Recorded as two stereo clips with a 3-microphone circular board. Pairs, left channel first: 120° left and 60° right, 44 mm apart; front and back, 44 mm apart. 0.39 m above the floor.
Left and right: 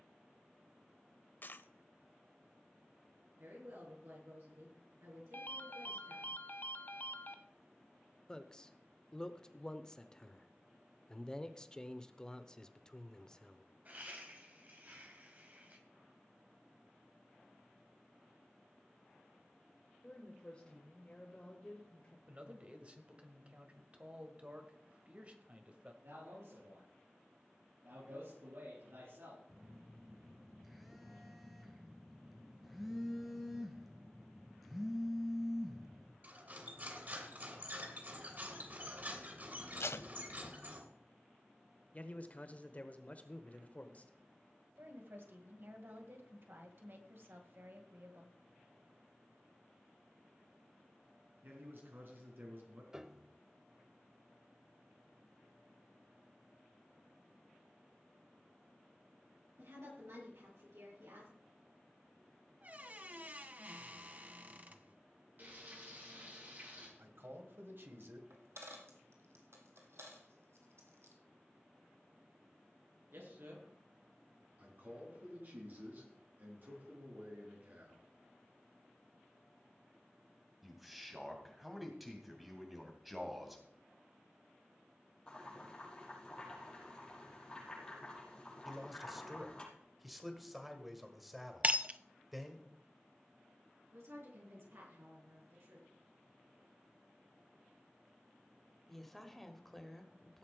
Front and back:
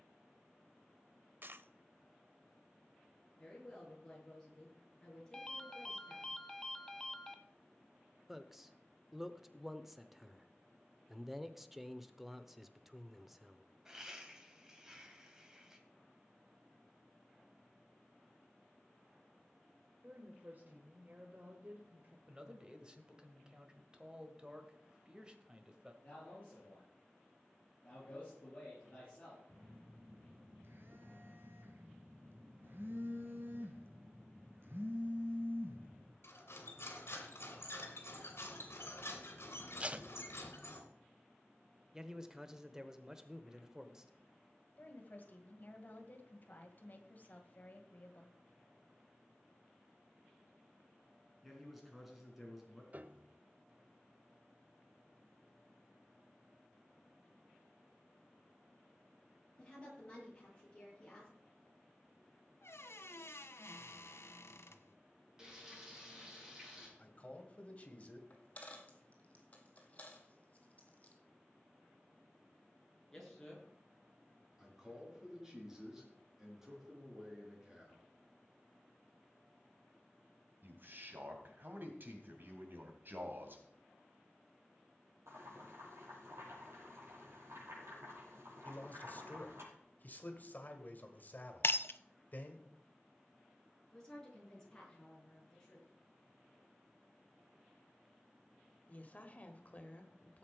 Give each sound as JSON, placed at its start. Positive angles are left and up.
{"t": 1.4, "sound": "a dropped coin", "azimuth_deg": 150, "distance_m": 0.5}
{"t": 3.4, "sound": "a woman speaking", "azimuth_deg": -75, "distance_m": 6.0}
{"t": 5.3, "sound": "a ringtone", "azimuth_deg": 75, "distance_m": 0.9}
{"t": 8.3, "sound": "a man speaking", "azimuth_deg": 105, "distance_m": 0.8}
{"t": 13.8, "sound": "laughter", "azimuth_deg": -105, "distance_m": 2.5}
{"t": 20.0, "sound": "a woman speaking", "azimuth_deg": 170, "distance_m": 1.7}
{"t": 22.3, "sound": "a man speaking", "azimuth_deg": -115, "distance_m": 1.7}
{"t": 26.0, "sound": "a man speaking", "azimuth_deg": -55, "distance_m": 8.0}
{"t": 29.5, "sound": "a phone buzzing", "azimuth_deg": -150, "distance_m": 1.9}
{"t": 36.2, "sound": "cutlery clinking", "azimuth_deg": -15, "distance_m": 2.5}
{"t": 39.8, "sound": "tape being pulled", "azimuth_deg": 120, "distance_m": 0.5}
{"t": 41.9, "sound": "a man speaking", "azimuth_deg": 115, "distance_m": 1.2}
{"t": 44.8, "sound": "a woman speaking", "azimuth_deg": -40, "distance_m": 2.0}
{"t": 51.4, "sound": "a man speaking", "azimuth_deg": -95, "distance_m": 3.5}
{"t": 52.9, "sound": "a piano", "azimuth_deg": -135, "distance_m": 0.5}
{"t": 59.6, "sound": "a woman speaking", "azimuth_deg": -65, "distance_m": 7.5}
{"t": 62.6, "sound": "a squeak", "azimuth_deg": -10, "distance_m": 0.9}
{"t": 65.4, "sound": "frying", "azimuth_deg": -100, "distance_m": 6.0}
{"t": 67.0, "sound": "a man speaking", "azimuth_deg": -55, "distance_m": 2.0}
{"t": 68.3, "sound": "a dropped coin", "azimuth_deg": -55, "distance_m": 2.5}
{"t": 73.1, "sound": "a man speaking", "azimuth_deg": -75, "distance_m": 7.0}
{"t": 74.6, "sound": "a man speaking", "azimuth_deg": -100, "distance_m": 6.5}
{"t": 80.6, "sound": "a man speaking", "azimuth_deg": -150, "distance_m": 2.5}
{"t": 85.3, "sound": "boiling", "azimuth_deg": -170, "distance_m": 5.5}
{"t": 88.7, "sound": "a man speaking", "azimuth_deg": 25, "distance_m": 1.7}
{"t": 91.6, "sound": "breaking glass", "azimuth_deg": -10, "distance_m": 0.7}
{"t": 93.9, "sound": "a woman speaking", "azimuth_deg": -75, "distance_m": 6.0}
{"t": 98.9, "sound": "a woman speaking", "azimuth_deg": 35, "distance_m": 1.6}